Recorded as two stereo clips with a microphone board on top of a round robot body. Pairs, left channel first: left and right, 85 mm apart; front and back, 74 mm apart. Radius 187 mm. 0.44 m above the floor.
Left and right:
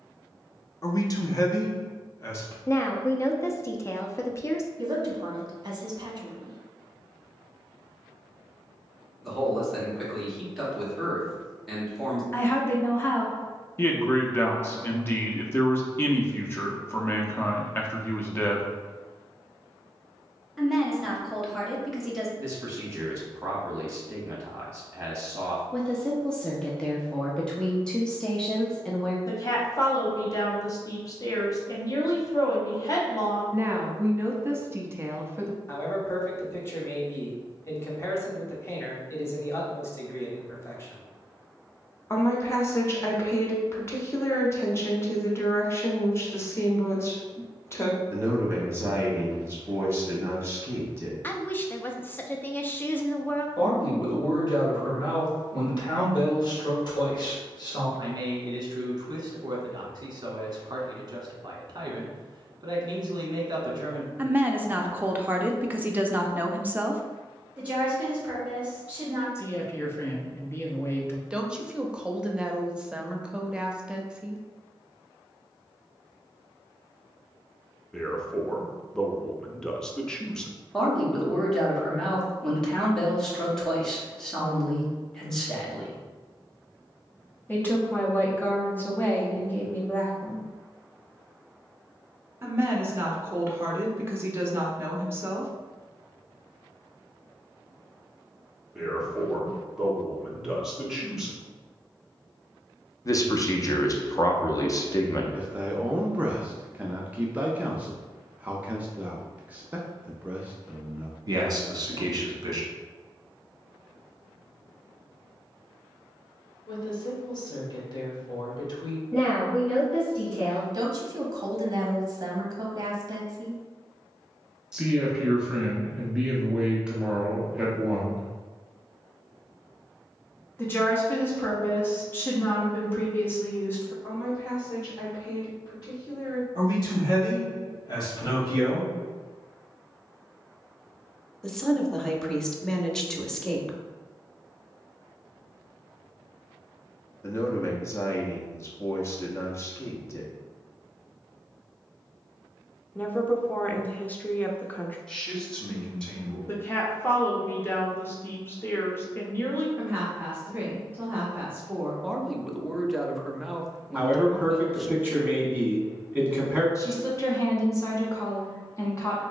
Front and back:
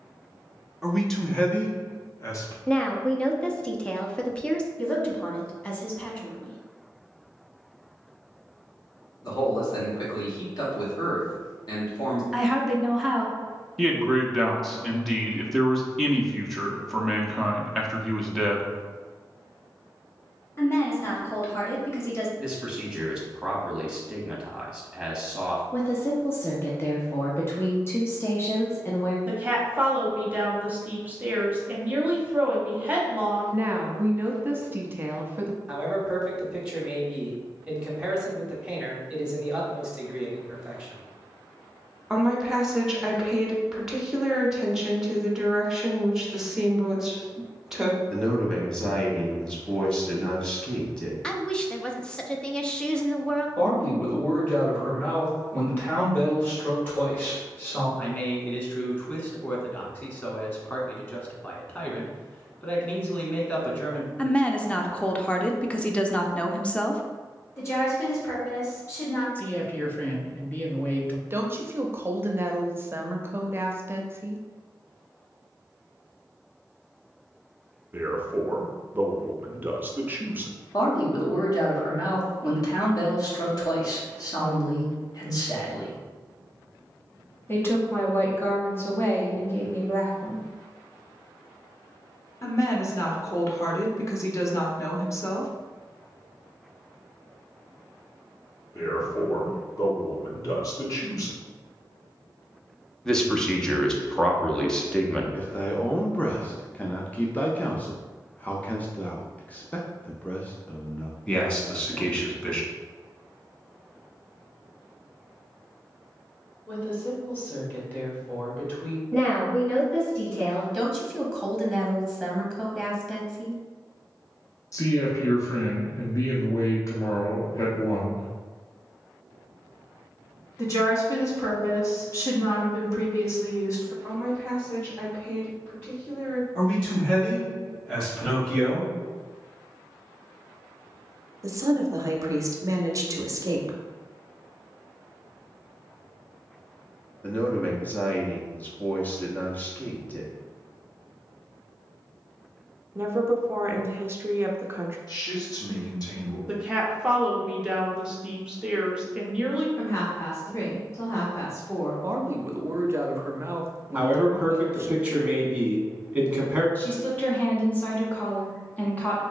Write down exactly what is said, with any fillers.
Are we too heavy? Asked. Now we note this detail for the Pierce. He looked upon it as his patrimony. The hole was then quickly heaped up with earth and formed. I hardly know how. He had grave doubts, indeed, if there was any future for mankind after he was dead. A man is not cold-hearted because he does. This procedure is properly stigmatized as soft. With a simple circuit, therefore, between two stations and where. The cat followed me down the steep stairs and nearly throwing me headlong. Now we note this detail for the. However perfect the picture may be, in comparison with the painter, it is in the utmost degree of imperfection. On my passage, I paid particular attention to the direction which the steamboats took. The note of anxiety in his voice did not escape Dick. I wish there wasn't such a thing as shoes in the world. Hardly were the words out of her mouth when the town bells struck twice. Some I may, it is true, twist orthodoxy so as partly to justify a tyrant, but I can easily make up a German. A man is not cold-hearted because he does not know himself. The jars for his purpose should not see after your friend and be in the way. Don't you feel cold in that old summer coat, asked Betsy. Therefore, the woman does the choosing. Hardly were the words out of her mouth when the town bells struck twice, solemnly and sadly. They took my white garments away and gave me black ones. A man is not cold-hearted because he does not know himself. Therefore, the woman does the choosing. This procedure is properly stigmatized. If thy own breast cannot keep thy counsel, how canst thou expect the breast of another? Yes, the sagacious bishop. With a simple circuit, therefore, between. Now we note this detail. Don't you feel cold in that old summer coat? Asked Betsy. See after your friend and be in the way tomorrow at one. The jars for this purpose should not have been previously used. For... On my passage, I paid particular. Are we too heavy? Asked Pinocchio. The son of the high priest managed to escape. The note of anxiety in his voice did not escape Dick. Never before in the history of the country. Shifts may entangle. The cat followed me down the steep stairs and nearly. From half past three till half past four. Hardly were the words out of her mouth. However perfect the picture may be, in comparison. She slipped her hand inside her collar and caught.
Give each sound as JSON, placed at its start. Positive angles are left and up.
{"t": 0.8, "sound": "a man speaking", "azimuth_deg": 100, "distance_m": 0.9}
{"t": 2.7, "sound": "a woman speaking", "azimuth_deg": 65, "distance_m": 0.8}
{"t": 4.8, "sound": "a woman speaking", "azimuth_deg": -65, "distance_m": 1.2}
{"t": 9.2, "sound": "a man speaking", "azimuth_deg": 0, "distance_m": 1.3}
{"t": 12.3, "sound": "a woman speaking", "azimuth_deg": 100, "distance_m": 1.0}
{"t": 13.8, "sound": "a man speaking", "azimuth_deg": 85, "distance_m": 0.9}
{"t": 20.6, "sound": "a woman speaking", "azimuth_deg": 0, "distance_m": 1.3}
{"t": 22.4, "sound": "a man speaking", "azimuth_deg": -95, "distance_m": 1.3}
{"t": 25.7, "sound": "a woman speaking", "azimuth_deg": 20, "distance_m": 0.9}
{"t": 29.3, "sound": "a woman speaking", "azimuth_deg": 120, "distance_m": 1.1}
{"t": 33.5, "sound": "a woman speaking", "azimuth_deg": -135, "distance_m": 0.9}
{"t": 35.7, "sound": "a man speaking", "azimuth_deg": 115, "distance_m": 1.3}
{"t": 42.1, "sound": "a woman speaking", "azimuth_deg": 105, "distance_m": 1.1}
{"t": 48.1, "sound": "a man speaking", "azimuth_deg": -70, "distance_m": 1.4}
{"t": 51.2, "sound": "a woman speaking", "azimuth_deg": 60, "distance_m": 0.7}
{"t": 53.6, "sound": "a man speaking", "azimuth_deg": 65, "distance_m": 1.9}
{"t": 58.0, "sound": "a man speaking", "azimuth_deg": -60, "distance_m": 1.5}
{"t": 64.2, "sound": "a woman speaking", "azimuth_deg": -50, "distance_m": 0.7}
{"t": 67.6, "sound": "a woman speaking", "azimuth_deg": -25, "distance_m": 1.7}
{"t": 69.3, "sound": "a man speaking", "azimuth_deg": 50, "distance_m": 1.0}
{"t": 71.3, "sound": "a woman speaking", "azimuth_deg": -160, "distance_m": 0.8}
{"t": 77.9, "sound": "a man speaking", "azimuth_deg": 165, "distance_m": 0.8}
{"t": 80.7, "sound": "a man speaking", "azimuth_deg": 10, "distance_m": 1.6}
{"t": 87.5, "sound": "a woman speaking", "azimuth_deg": 35, "distance_m": 1.3}
{"t": 92.4, "sound": "a woman speaking", "azimuth_deg": -35, "distance_m": 1.1}
{"t": 98.8, "sound": "a man speaking", "azimuth_deg": -5, "distance_m": 1.6}
{"t": 103.0, "sound": "a man speaking", "azimuth_deg": 80, "distance_m": 0.8}
{"t": 105.3, "sound": "a man speaking", "azimuth_deg": -40, "distance_m": 0.7}
{"t": 111.3, "sound": "a man speaking", "azimuth_deg": -65, "distance_m": 1.3}
{"t": 116.7, "sound": "a woman speaking", "azimuth_deg": 65, "distance_m": 1.6}
{"t": 119.1, "sound": "a woman speaking", "azimuth_deg": 70, "distance_m": 1.9}
{"t": 120.7, "sound": "a woman speaking", "azimuth_deg": -75, "distance_m": 1.1}
{"t": 124.7, "sound": "a man speaking", "azimuth_deg": -10, "distance_m": 0.9}
{"t": 130.6, "sound": "a woman speaking", "azimuth_deg": 35, "distance_m": 1.4}
{"t": 134.0, "sound": "a woman speaking", "azimuth_deg": 50, "distance_m": 1.9}
{"t": 136.6, "sound": "a man speaking", "azimuth_deg": 75, "distance_m": 1.8}
{"t": 141.4, "sound": "a woman speaking", "azimuth_deg": 175, "distance_m": 0.9}
{"t": 147.2, "sound": "a man speaking", "azimuth_deg": 55, "distance_m": 1.0}
{"t": 152.9, "sound": "a woman speaking", "azimuth_deg": 150, "distance_m": 0.8}
{"t": 155.1, "sound": "a man speaking", "azimuth_deg": 10, "distance_m": 1.5}
{"t": 156.5, "sound": "a woman speaking", "azimuth_deg": 115, "distance_m": 1.1}
{"t": 159.8, "sound": "a woman speaking", "azimuth_deg": -30, "distance_m": 1.1}
{"t": 162.0, "sound": "a man speaking", "azimuth_deg": -175, "distance_m": 0.8}
{"t": 163.9, "sound": "a man speaking", "azimuth_deg": -130, "distance_m": 1.3}
{"t": 166.8, "sound": "a woman speaking", "azimuth_deg": 55, "distance_m": 1.3}